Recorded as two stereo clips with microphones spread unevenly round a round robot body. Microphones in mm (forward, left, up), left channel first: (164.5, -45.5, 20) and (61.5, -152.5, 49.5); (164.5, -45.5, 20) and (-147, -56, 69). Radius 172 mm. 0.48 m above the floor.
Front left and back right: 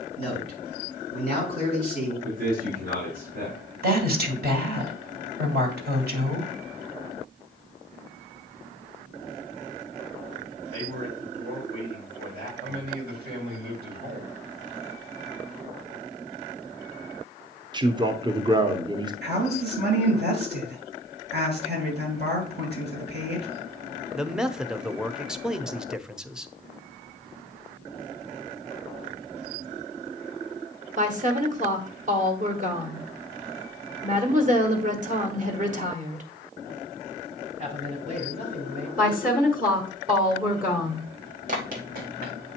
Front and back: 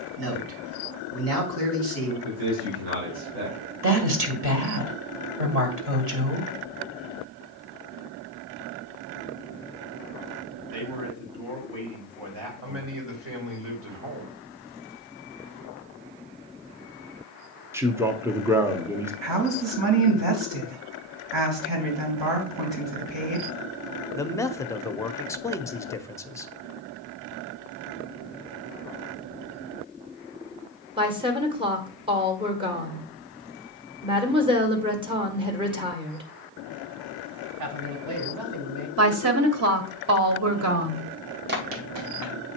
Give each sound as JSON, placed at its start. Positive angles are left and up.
{"t": 0.2, "sound": "a man speaking", "azimuth_deg": -140, "distance_m": 4.0}
{"t": 2.2, "sound": "a man speaking", "azimuth_deg": -155, "distance_m": 4.0}
{"t": 3.8, "sound": "a woman speaking", "azimuth_deg": -125, "distance_m": 2.5}
{"t": 10.7, "sound": "a man speaking", "azimuth_deg": -165, "distance_m": 4.0}
{"t": 12.6, "sound": "a man speaking", "azimuth_deg": -130, "distance_m": 3.0}
{"t": 17.7, "sound": "a man speaking", "azimuth_deg": -85, "distance_m": 0.8}
{"t": 19.2, "sound": "a woman speaking", "azimuth_deg": -135, "distance_m": 4.0}
{"t": 24.1, "sound": "a man speaking", "azimuth_deg": -20, "distance_m": 0.7}
{"t": 31.0, "sound": "a woman speaking", "azimuth_deg": -100, "distance_m": 1.9}
{"t": 37.6, "sound": "a man speaking", "azimuth_deg": 170, "distance_m": 1.9}
{"t": 39.0, "sound": "a woman speaking", "azimuth_deg": 140, "distance_m": 1.2}
{"t": 41.5, "sound": "running footsteps", "azimuth_deg": -130, "distance_m": 0.9}